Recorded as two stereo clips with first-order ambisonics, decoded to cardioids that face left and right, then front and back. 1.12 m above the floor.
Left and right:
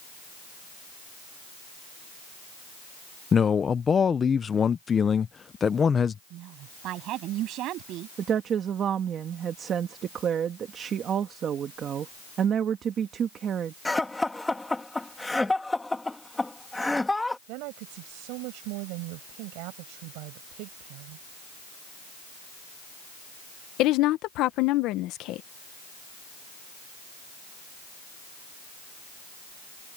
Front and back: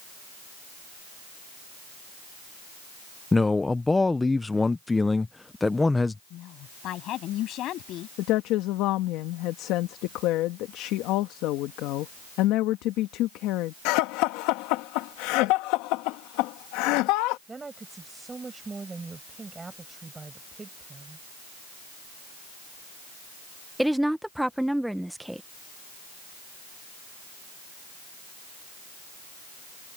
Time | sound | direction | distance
3.3 | a man speaking | 65° left | ?
6.3 | a woman speaking | 45° right | ?
8.2 | a woman speaking | 30° right | ?
13.8 | laughter | 5° left | ?
17.5 | a woman speaking | 105° right | ?
23.8 | a woman speaking | 95° left | ?